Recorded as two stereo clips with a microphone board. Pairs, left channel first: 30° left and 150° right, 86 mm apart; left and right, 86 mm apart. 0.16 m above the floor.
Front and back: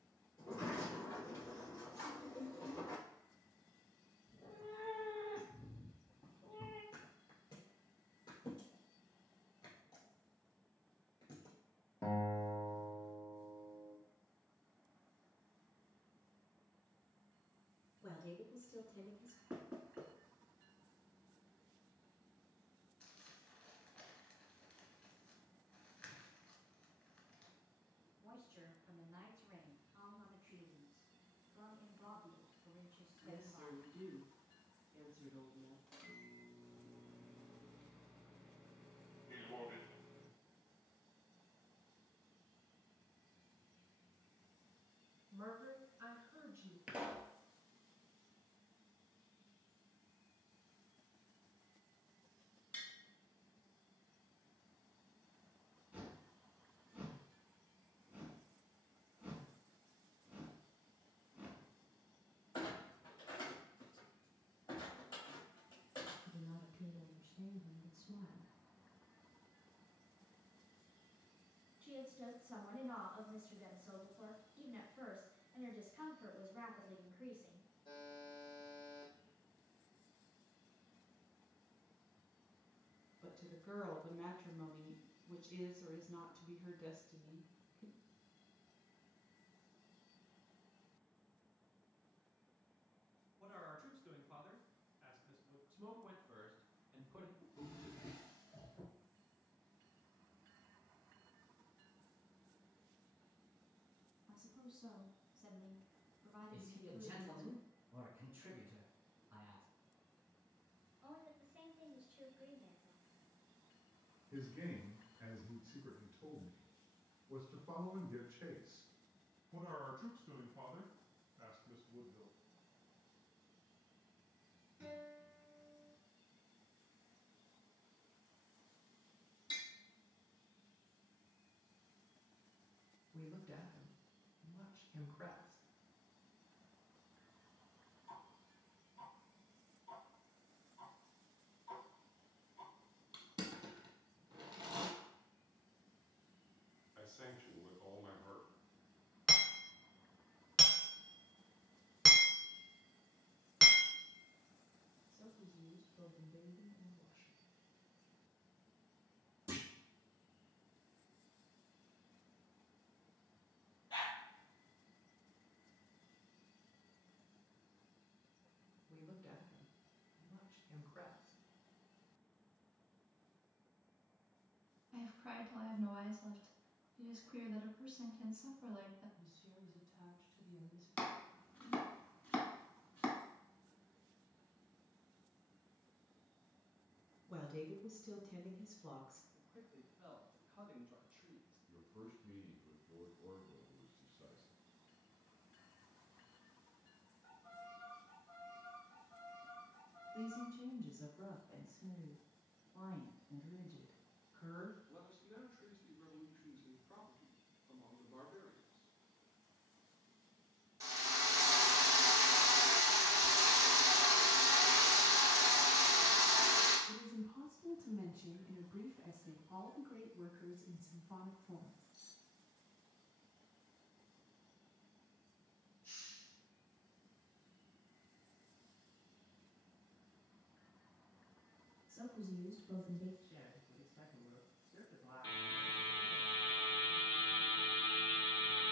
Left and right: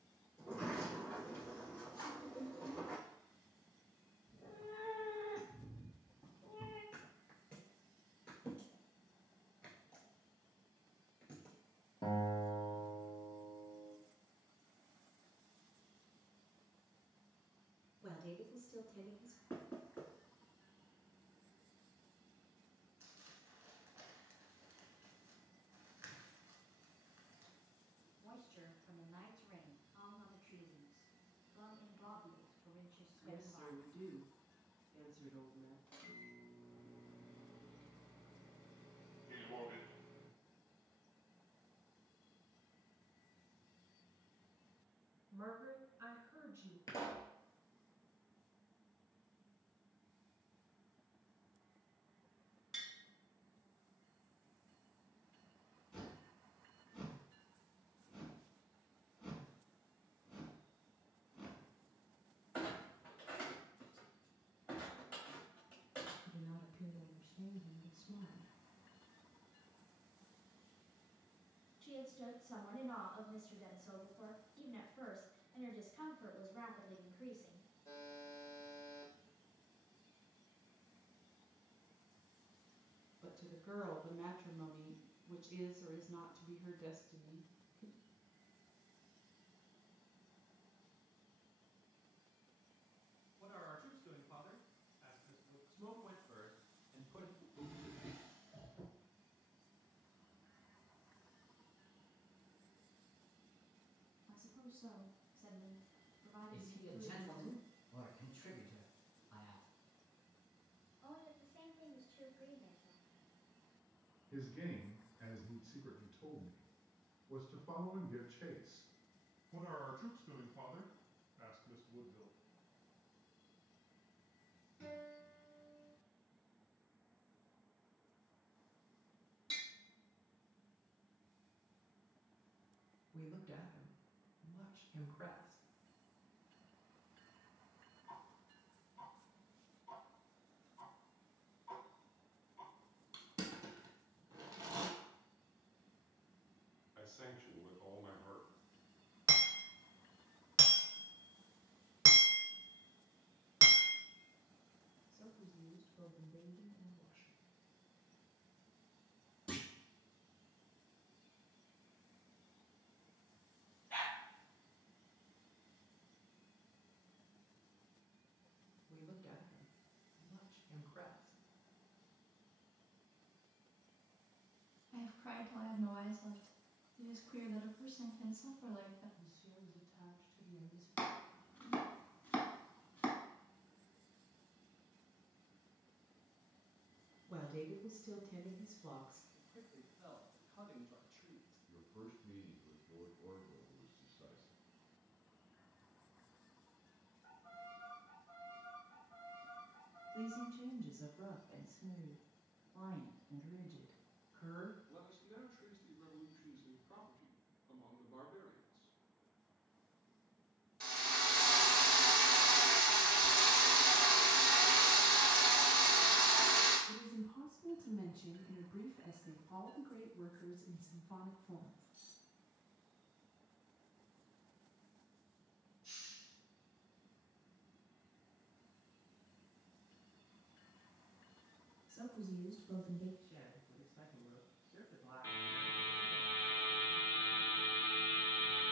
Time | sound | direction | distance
0.4 | a sliding door | 35° left | 1.9 m
2.0 | cutlery clinking | 65° left | 1.4 m
4.3 | a cat meowing | 55° left | 1.1 m
6.9 | a thud | 15° left | 1.4 m
12.0 | a guitar | 75° left | 0.8 m
18.0 | a woman speaking | 5° left | 1.5 m
19.5 | knocking | 145° left | 1.0 m
23.0 | crumpling | 40° right | 0.8 m
28.2 | a woman speaking | 155° right | 1.9 m
33.2 | a woman speaking | 170° left | 1.7 m
35.9 | a microwave | 95° left | 1.0 m
39.3 | a man speaking | 30° left | 1.9 m
45.3 | a woman speaking | 135° right | 1.7 m
46.9 | a pop | 135° left | 0.6 m
52.7 | tapping | straight ahead | 0.6 m
55.9 | a whoosh | 165° left | 0.9 m
62.5 | a clunk | 15° left | 1.7 m
66.2 | a woman speaking | 165° right | 1.6 m
71.8 | a woman speaking | 170° left | 1.2 m
77.8 | a buzzer | 40° left | 1.9 m
83.2 | a woman speaking | 30° right | 1.1 m
93.4 | a man speaking | 130° left | 1.4 m
95.7 | a man speaking | 130° right | 1.1 m
97.4 | a drawer | 10° left | 1.4 m
104.3 | a woman speaking | 80° right | 1.3 m
106.5 | a man speaking | 160° left | 2.0 m
111.0 | a woman speaking | 145° left | 1.6 m
114.3 | a man speaking | 175° left | 1.6 m
119.5 | a man speaking | 135° right | 1.5 m
124.8 | a guitar | 155° left | 1.6 m
129.5 | tapping | 10° left | 0.8 m
133.1 | a woman speaking | 65° left | 1.7 m
138.1 | ticking | 30° left | 0.9 m
143.1 | crushing | 135° right | 1.2 m
146.9 | a man speaking | 40° left | 1.5 m
149.3 | hammering | 55° right | 0.5 m
155.1 | a woman speaking | 20° left | 1.9 m
159.5 | a clunk | 160° left | 0.9 m
163.9 | a dog barking | 20° left | 1.5 m
168.9 | a woman speaking | 75° left | 1.5 m
174.9 | a woman speaking | 140° left | 1.3 m
179.2 | a woman speaking | 45° left | 1.9 m
181.0 | chopping | 60° left | 0.6 m
187.3 | a woman speaking | 55° right | 1.0 m
189.3 | a man speaking | 175° right | 1.0 m
191.7 | a man speaking | 140° right | 1.9 m
197.2 | a violin | 60° left | 0.8 m
200.1 | a woman speaking | 50° left | 1.6 m
204.9 | a man speaking | 85° left | 1.2 m
210.8 | a drill | 165° left | 1.1 m
216.9 | a woman speaking | 145° left | 1.8 m
221.9 | cutlery clinking | 20° left | 2.0 m
225.8 | a hiss | 5° left | 1.9 m
231.9 | a woman speaking | 165° left | 1.7 m
233.2 | a man speaking | 35° left | 1.4 m
235.2 | a buzzer | 45° left | 1.7 m